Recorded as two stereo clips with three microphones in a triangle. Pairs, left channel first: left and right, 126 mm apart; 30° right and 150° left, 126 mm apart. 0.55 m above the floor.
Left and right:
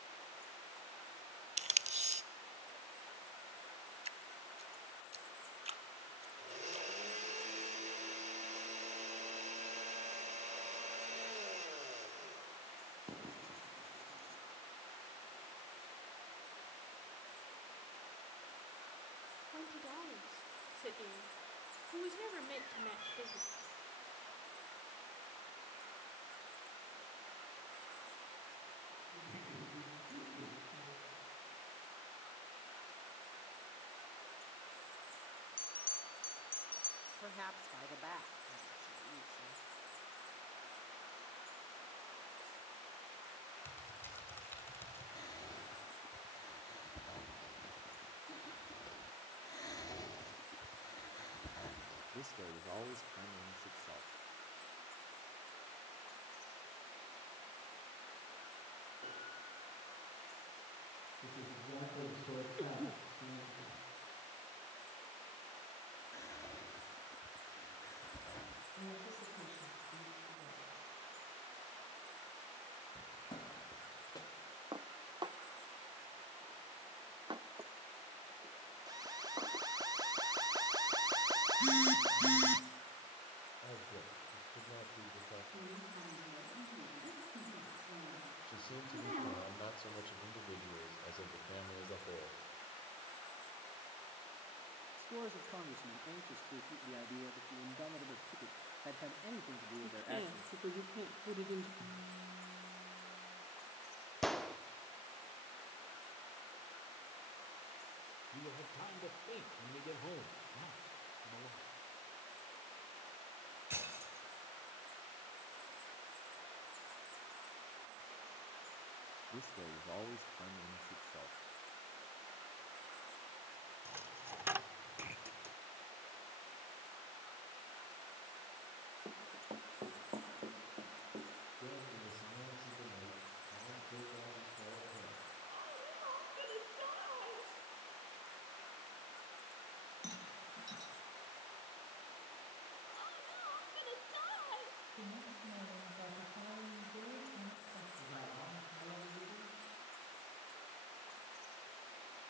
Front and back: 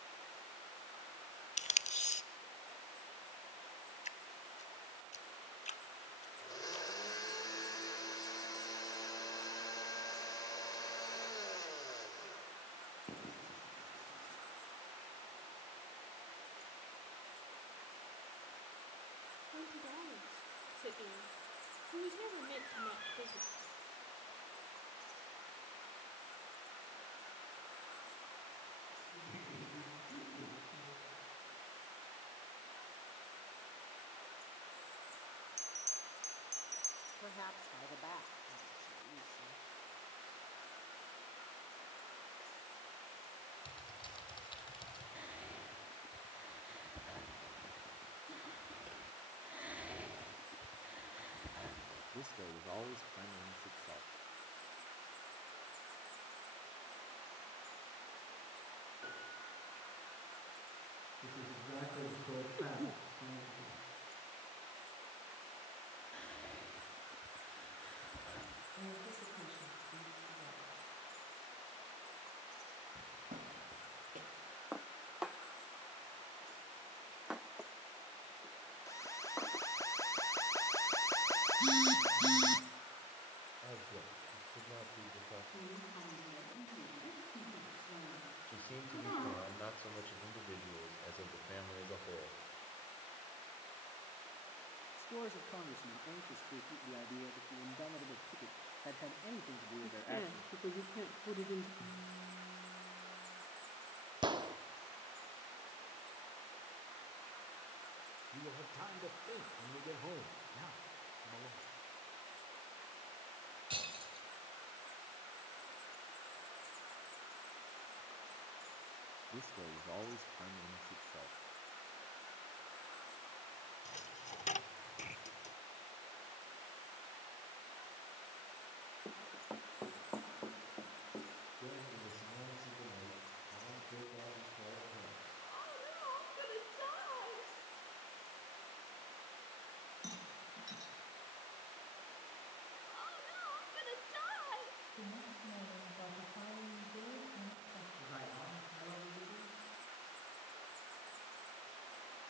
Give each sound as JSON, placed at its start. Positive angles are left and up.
{"t": 1.6, "sound": "tape being pulled", "azimuth_deg": -60, "distance_m": 0.7}
{"t": 4.0, "sound": "dripping", "azimuth_deg": -55, "distance_m": 0.8}
{"t": 6.4, "sound": "a blender", "azimuth_deg": -90, "distance_m": 2.5}
{"t": 13.1, "sound": "writing", "azimuth_deg": -50, "distance_m": 5.5}
{"t": 19.5, "sound": "a woman speaking", "azimuth_deg": -175, "distance_m": 1.6}
{"t": 22.4, "sound": "a bird", "azimuth_deg": -110, "distance_m": 7.0}
{"t": 29.1, "sound": "laughter", "azimuth_deg": -55, "distance_m": 5.5}
{"t": 35.6, "sound": "a bell", "azimuth_deg": 130, "distance_m": 0.7}
{"t": 37.2, "sound": "a woman speaking", "azimuth_deg": -10, "distance_m": 1.0}
{"t": 43.6, "sound": "typing on a keyboard", "azimuth_deg": 15, "distance_m": 3.5}
{"t": 45.1, "sound": "whispering", "azimuth_deg": 85, "distance_m": 0.7}
{"t": 52.1, "sound": "a man speaking", "azimuth_deg": -135, "distance_m": 1.1}
{"t": 59.0, "sound": "a piano", "azimuth_deg": 80, "distance_m": 7.0}
{"t": 61.2, "sound": "a man speaking", "azimuth_deg": 45, "distance_m": 7.5}
{"t": 62.6, "sound": "a cough", "azimuth_deg": -165, "distance_m": 0.7}
{"t": 66.1, "sound": "whispering", "azimuth_deg": 45, "distance_m": 0.7}
{"t": 68.8, "sound": "a woman speaking", "azimuth_deg": 65, "distance_m": 9.0}
{"t": 73.0, "sound": "footsteps", "azimuth_deg": 140, "distance_m": 3.0}
{"t": 74.7, "sound": "dishes clattering", "azimuth_deg": -125, "distance_m": 0.6}
{"t": 78.9, "sound": "an alarm", "azimuth_deg": -70, "distance_m": 0.6}
{"t": 81.6, "sound": "a phone buzzing", "azimuth_deg": 150, "distance_m": 1.1}
{"t": 83.6, "sound": "a man speaking", "azimuth_deg": 80, "distance_m": 2.5}
{"t": 85.5, "sound": "a woman speaking", "azimuth_deg": -80, "distance_m": 8.0}
{"t": 88.5, "sound": "a man speaking", "azimuth_deg": 45, "distance_m": 2.5}
{"t": 95.0, "sound": "a man speaking", "azimuth_deg": -55, "distance_m": 1.1}
{"t": 99.8, "sound": "a woman speaking", "azimuth_deg": -95, "distance_m": 1.2}
{"t": 101.8, "sound": "a guitar", "azimuth_deg": -95, "distance_m": 3.0}
{"t": 104.2, "sound": "a gunshot", "azimuth_deg": 180, "distance_m": 0.6}
{"t": 108.3, "sound": "a man speaking", "azimuth_deg": 90, "distance_m": 1.6}
{"t": 113.7, "sound": "breaking glass", "azimuth_deg": -160, "distance_m": 1.3}
{"t": 119.3, "sound": "a man speaking", "azimuth_deg": 125, "distance_m": 0.7}
{"t": 123.8, "sound": "a dropped coin", "azimuth_deg": -15, "distance_m": 0.5}
{"t": 129.1, "sound": "running footsteps", "azimuth_deg": -140, "distance_m": 1.6}
{"t": 131.6, "sound": "a man speaking", "azimuth_deg": 35, "distance_m": 6.5}
{"t": 135.4, "sound": "a woman speaking", "azimuth_deg": -85, "distance_m": 2.0}
{"t": 140.0, "sound": "a rattle", "azimuth_deg": -150, "distance_m": 3.5}
{"t": 142.9, "sound": "a woman speaking", "azimuth_deg": 50, "distance_m": 1.5}
{"t": 145.0, "sound": "a woman speaking", "azimuth_deg": -75, "distance_m": 3.5}
{"t": 148.0, "sound": "a man speaking", "azimuth_deg": 40, "distance_m": 7.5}